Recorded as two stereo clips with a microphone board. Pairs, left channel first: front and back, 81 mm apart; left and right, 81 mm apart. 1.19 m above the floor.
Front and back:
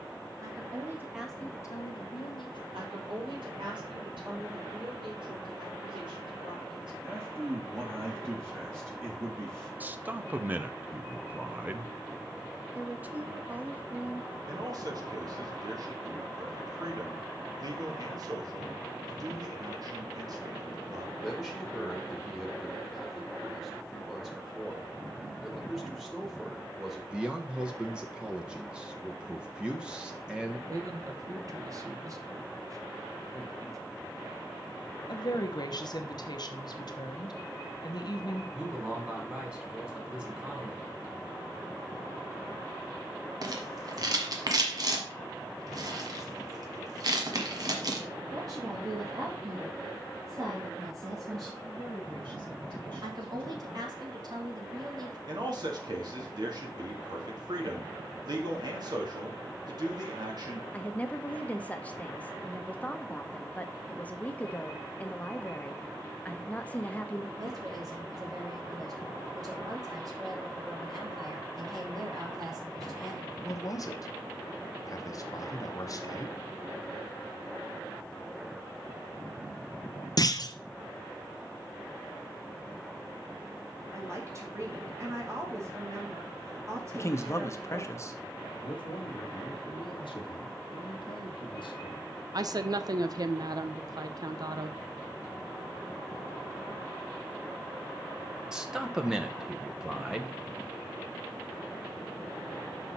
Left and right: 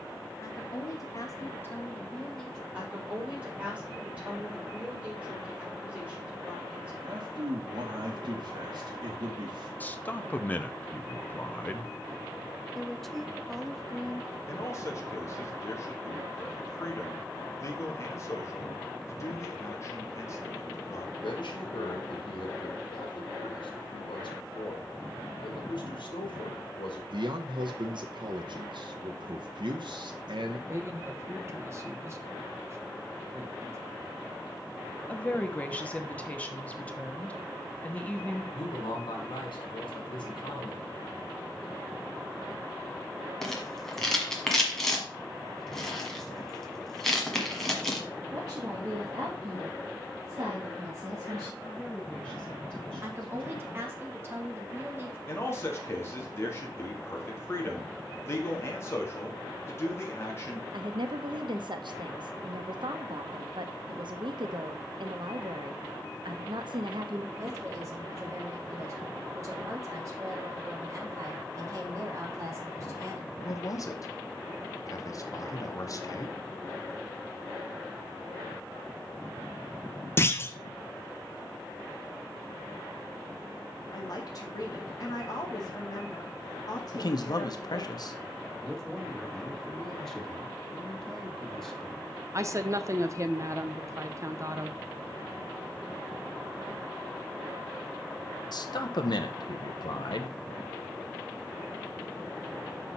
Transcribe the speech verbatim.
I can only to ask you to tell me the real reason. I can only to ask you to tell me the real nature of the accusation brought against me. After what I've confessed, it would be... Stop a minute, he replied. There were two olive green... In all such cases, there should be perfect freedom, legal and social, to do the action instantly. Then she heard that he had been a Catholic priest a few months before, and that Mister Stowfer was... The young husband's apologies were profuse and made him appear to receive his marriage. A very gracious invitation was returned, and the evening... You belong by rights to both of Lucy Conway. What should I do without you? sighed the princess when she... A very gracious invitation. I come only to ask you to tell me the real nature... In all such cases, there should be perfect freedom, legal and social, to do the action... I had never believed in such things, and never thought about them, but it was a week ago, in the library. I have not seen a happy... Mithraism is a variant religion, which at one time spread over the Roman Empire and came near outclassing Christianity. What was it? Have they spotted our escape? I like to read, and I always remember. I'll take the king's love is precious. No fault of your own curiosity. You're entitled to this study. I said nothing of him, madam, replied Count Otto. Stop a minute, he replied.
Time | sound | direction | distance
0.4 | a woman speaking | 140° left | 1.3 m
2.7 | a woman speaking | 165° right | 4 m
7.0 | a man speaking | 115° right | 1.5 m
9.8 | a man speaking | 140° left | 0.6 m
12.8 | a woman speaking | 175° left | 0.5 m
14.5 | a man speaking | 145° left | 1.6 m
21.2 | a man speaking | 95° left | 1.9 m
27.1 | a man speaking | 100° right | 0.8 m
30.7 | a man speaking | 140° right | 1.3 m
35.1 | a woman speaking | 20° left | 1.0 m
38.5 | a man speaking | 105° left | 3.5 m
43.4 | a rattle | 170° left | 1.6 m
48.3 | a woman speaking | 140° right | 2 m
51.6 | a woman speaking | 165° left | 5 m
53.0 | a woman speaking | 150° right | 1.8 m
55.3 | a man speaking | 150° left | 2 m
60.7 | a woman speaking | 70° right | 0.8 m
67.3 | a woman speaking | 140° right | 2.5 m
73.4 | a man speaking | 45° left | 1.0 m
80.2 | a clunk | 30° left | 0.6 m
83.9 | a woman speaking | 130° left | 2 m
86.9 | a man speaking | 55° left | 0.9 m
88.5 | a man speaking | 5° left | 1.5 m
92.3 | a woman speaking | 140° right | 0.6 m
98.5 | a man speaking | 100° left | 0.9 m